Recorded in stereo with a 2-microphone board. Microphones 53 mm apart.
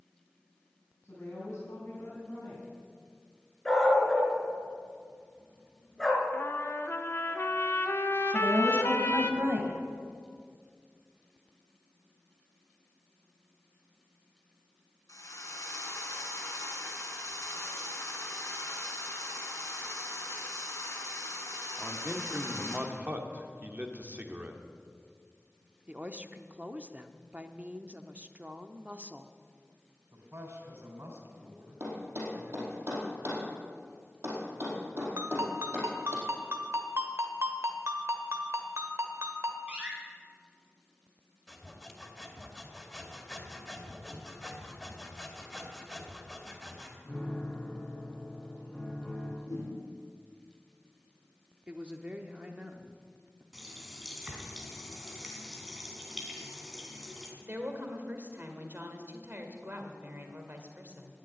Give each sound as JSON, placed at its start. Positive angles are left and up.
{"t": 1.0, "sound": "a woman speaking", "side_deg": 55, "distance_m": 4.5}
{"t": 3.6, "sound": "a dog barking", "side_deg": 10, "distance_m": 2.5}
{"t": 6.3, "sound": "a trumpet", "side_deg": 50, "distance_m": 1.1}
{"t": 8.3, "sound": "a woman speaking", "side_deg": -45, "distance_m": 2.5}
{"t": 15.1, "sound": "a drill", "side_deg": 80, "distance_m": 4.0}
{"t": 21.8, "sound": "a man speaking", "side_deg": -35, "distance_m": 1.3}
{"t": 25.9, "sound": "a woman speaking", "side_deg": -25, "distance_m": 0.7}
{"t": 30.1, "sound": "a man speaking", "side_deg": -55, "distance_m": 3.0}
{"t": 31.8, "sound": "a thud", "side_deg": -45, "distance_m": 4.5}
{"t": 35.2, "sound": "a ringtone", "side_deg": -60, "distance_m": 1.3}
{"t": 39.7, "sound": "a door slam", "side_deg": -25, "distance_m": 3.0}
{"t": 41.5, "sound": "sawing", "side_deg": 10, "distance_m": 2.0}
{"t": 47.1, "sound": "a piano", "side_deg": 30, "distance_m": 5.0}
{"t": 49.5, "sound": "a whoosh", "side_deg": 85, "distance_m": 7.0}
{"t": 51.7, "sound": "a man speaking", "side_deg": -20, "distance_m": 0.8}
{"t": 53.5, "sound": "a running tap", "side_deg": -10, "distance_m": 3.0}
{"t": 57.4, "sound": "a woman speaking", "side_deg": -40, "distance_m": 1.9}